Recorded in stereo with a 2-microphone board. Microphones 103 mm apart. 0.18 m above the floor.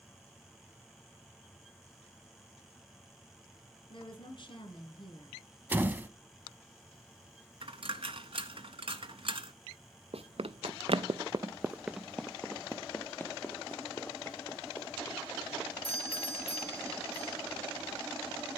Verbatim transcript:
There is no shaman here.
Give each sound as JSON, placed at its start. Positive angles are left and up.
{"t": 3.9, "sound": "a woman speaking", "side_deg": 55, "distance_m": 2.0}
{"t": 5.7, "sound": "a door slam", "side_deg": -20, "distance_m": 0.7}
{"t": 7.6, "sound": "a dropped coin", "side_deg": -60, "distance_m": 0.7}
{"t": 10.1, "sound": "running footsteps", "side_deg": -75, "distance_m": 0.8}
{"t": 15.8, "sound": "a doorbell", "side_deg": 65, "distance_m": 4.0}